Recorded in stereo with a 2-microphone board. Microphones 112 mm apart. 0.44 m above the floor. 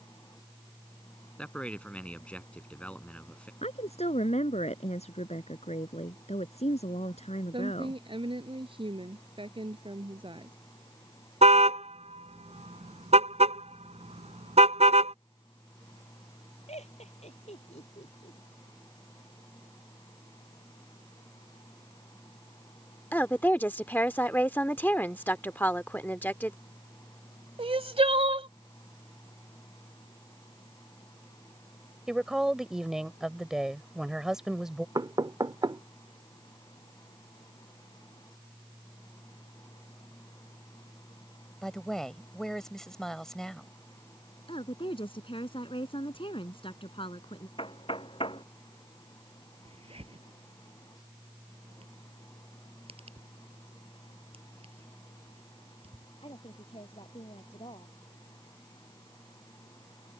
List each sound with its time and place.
1.4 s a man speaking: 10° left (ahead or behind)
3.6 s a woman speaking: 80° left
7.5 s a woman speaking: 50° right (ahead or behind)
11.4 s a car horn: 80° right
16.7 s laughter: 80° left
23.1 s a woman speaking: 15° left (ahead or behind)
27.6 s crying: 60° right (ahead or behind)
32.1 s a woman speaking: 5° right (ahead or behind)
35.0 s knocking: 40° right (ahead or behind)
41.6 s a woman speaking: 5° left (ahead or behind)
44.5 s a woman speaking: 55° left (ahead or behind)
47.6 s knocking: 55° left (ahead or behind)
49.6 s a crack: 60° right (ahead or behind)
56.2 s a woman speaking: 55° left (ahead or behind)